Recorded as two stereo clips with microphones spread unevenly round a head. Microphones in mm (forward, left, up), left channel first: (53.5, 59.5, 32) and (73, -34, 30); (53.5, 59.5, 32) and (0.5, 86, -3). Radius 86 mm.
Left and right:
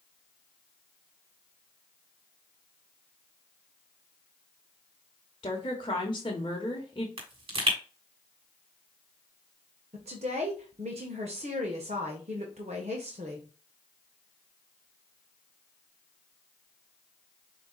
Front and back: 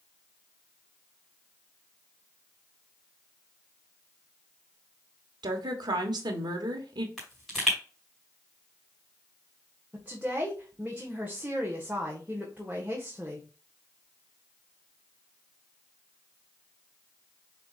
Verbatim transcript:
Darker crimes than murder? It... But today, meeting her serious eye, he looked away hastily.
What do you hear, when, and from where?
5.4 s a woman speaking: 165° left, 1.1 m
7.2 s a pop: 75° right, 2 m
9.9 s a woman speaking: 115° right, 1.2 m